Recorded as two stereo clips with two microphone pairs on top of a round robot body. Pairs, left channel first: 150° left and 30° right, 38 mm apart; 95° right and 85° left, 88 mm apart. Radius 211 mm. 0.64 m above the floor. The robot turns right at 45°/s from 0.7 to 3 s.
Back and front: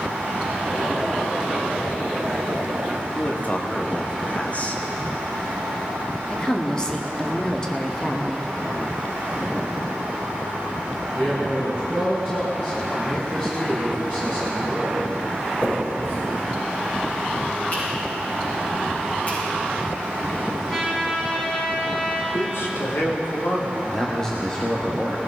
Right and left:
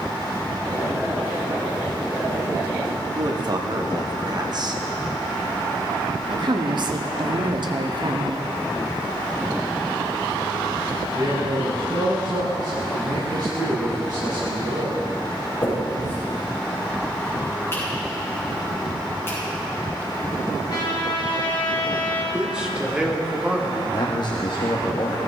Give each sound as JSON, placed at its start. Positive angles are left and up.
{"t": 3.1, "sound": "a man speaking", "azimuth_deg": 100, "distance_m": 2.0}
{"t": 6.3, "sound": "a woman speaking", "azimuth_deg": 80, "distance_m": 1.7}
{"t": 11.1, "sound": "a man speaking", "azimuth_deg": 110, "distance_m": 6.5}
{"t": 15.6, "sound": "a finger snap", "azimuth_deg": -160, "distance_m": 6.0}
{"t": 20.7, "sound": "a trumpet", "azimuth_deg": -135, "distance_m": 3.5}
{"t": 22.3, "sound": "a man speaking", "azimuth_deg": 160, "distance_m": 2.5}
{"t": 23.9, "sound": "a man speaking", "azimuth_deg": -125, "distance_m": 1.8}